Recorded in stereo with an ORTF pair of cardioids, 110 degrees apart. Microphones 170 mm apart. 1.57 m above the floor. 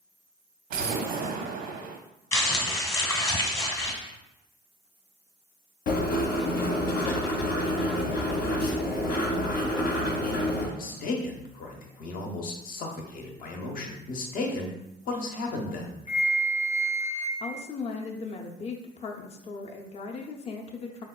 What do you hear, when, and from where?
0.7 s an explosion: 60° right, 0.5 m
2.3 s crumpling: 20° left, 0.8 m
5.9 s writing: 65° left, 0.8 m
10.8 s a man speaking: 60° left, 0.7 m
16.1 s a flute: 45° left, 0.6 m
17.4 s a woman speaking: 40° left, 0.5 m